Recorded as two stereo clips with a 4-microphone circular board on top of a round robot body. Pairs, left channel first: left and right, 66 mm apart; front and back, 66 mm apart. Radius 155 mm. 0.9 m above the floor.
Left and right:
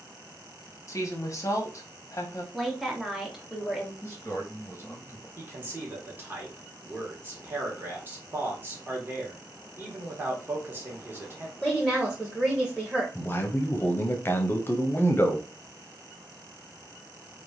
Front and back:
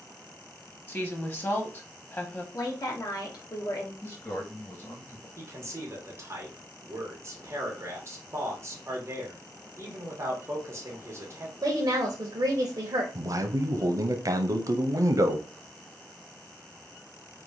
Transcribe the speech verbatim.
Season with salt, pepper. Late that night, we were in... This garden was occupied. You can see that the type, words, paragraphs, thoughts are there, even without focusing his attention. Lady Malice was grievously hurt. Why were you holding a candle to the window?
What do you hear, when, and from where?
0.9 s a woman speaking: 55° left, 1.0 m
2.5 s a woman speaking: straight ahead, 1.1 m
4.0 s a man speaking: 45° left, 1.5 m
5.4 s a man speaking: 140° right, 1.2 m
11.6 s a woman speaking: 175° right, 0.8 m
13.2 s a man speaking: 145° left, 0.6 m